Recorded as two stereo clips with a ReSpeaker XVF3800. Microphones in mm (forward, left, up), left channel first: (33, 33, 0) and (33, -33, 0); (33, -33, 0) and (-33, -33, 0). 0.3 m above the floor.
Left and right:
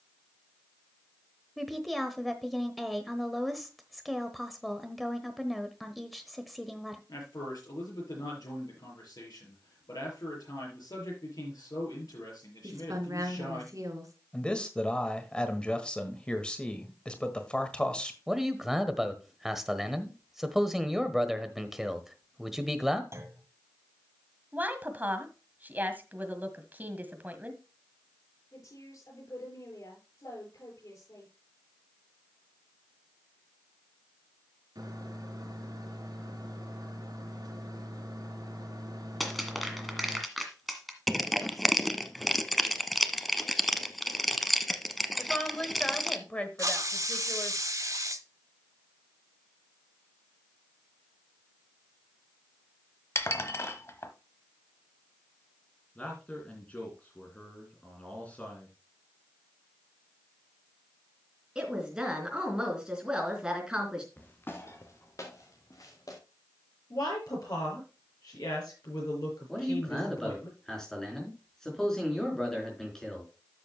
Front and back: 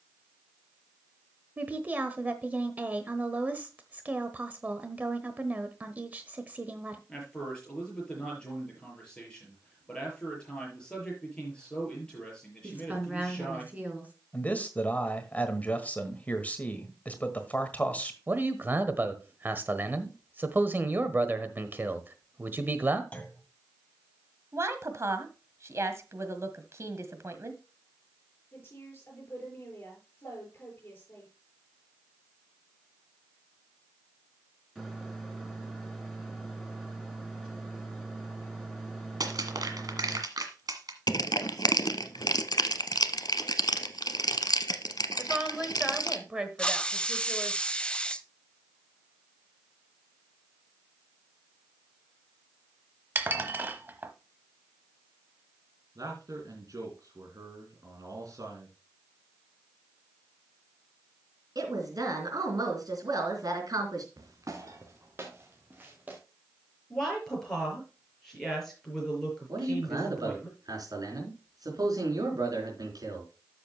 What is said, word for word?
Repeat the alphabet beginning A on the lowest scale possible and going up a note on each succeeding letter. At first, Elizabeth did not join the conversation, but after a time, the subject became so interesting that she made a few shy. Heels. And this that I, Adam Jeffson, here see, is but the fartos. What are you glad about? Asked Olenin. Supposing your brother had been killed, would you be glad? Why, Papa? She asked with a look of keen disappointment. The tears of the good Amelia flowed copiously. If I'm Lisa, I won't pray for that particular... Laughter and jokes were heard on all sides. It was done almost as well as that accomplished. Why, Papa? She asked with a look of what keen disappointment. What are you glad about? Asked Olenin. Supposing your brother had been killed,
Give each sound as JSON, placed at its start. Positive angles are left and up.
{"t": 1.6, "sound": "a woman speaking", "azimuth_deg": 180, "distance_m": 1.0}
{"t": 7.1, "sound": "a man speaking", "azimuth_deg": 75, "distance_m": 6.0}
{"t": 12.6, "sound": "a woman speaking", "azimuth_deg": -115, "distance_m": 4.0}
{"t": 14.3, "sound": "a man speaking", "azimuth_deg": 30, "distance_m": 1.5}
{"t": 18.3, "sound": "a man speaking", "azimuth_deg": -170, "distance_m": 1.1}
{"t": 23.1, "sound": "a clunk", "azimuth_deg": -65, "distance_m": 1.4}
{"t": 24.5, "sound": "a woman speaking", "azimuth_deg": -145, "distance_m": 1.6}
{"t": 28.5, "sound": "a woman speaking", "azimuth_deg": 60, "distance_m": 7.5}
{"t": 34.8, "sound": "a microwave", "azimuth_deg": -95, "distance_m": 3.5}
{"t": 39.2, "sound": "crushing", "azimuth_deg": 180, "distance_m": 1.6}
{"t": 41.1, "sound": "crushing", "azimuth_deg": 0, "distance_m": 0.7}
{"t": 45.2, "sound": "a woman speaking", "azimuth_deg": 120, "distance_m": 1.4}
{"t": 46.6, "sound": "a hiss", "azimuth_deg": -70, "distance_m": 0.5}
{"t": 53.1, "sound": "dishes clattering", "azimuth_deg": 125, "distance_m": 1.0}
{"t": 56.0, "sound": "a man speaking", "azimuth_deg": 155, "distance_m": 3.0}
{"t": 61.5, "sound": "a woman speaking", "azimuth_deg": -170, "distance_m": 3.5}
{"t": 64.2, "sound": "footsteps", "azimuth_deg": 150, "distance_m": 2.5}
{"t": 66.9, "sound": "a woman speaking", "azimuth_deg": 85, "distance_m": 7.0}
{"t": 69.5, "sound": "a man speaking", "azimuth_deg": 170, "distance_m": 4.5}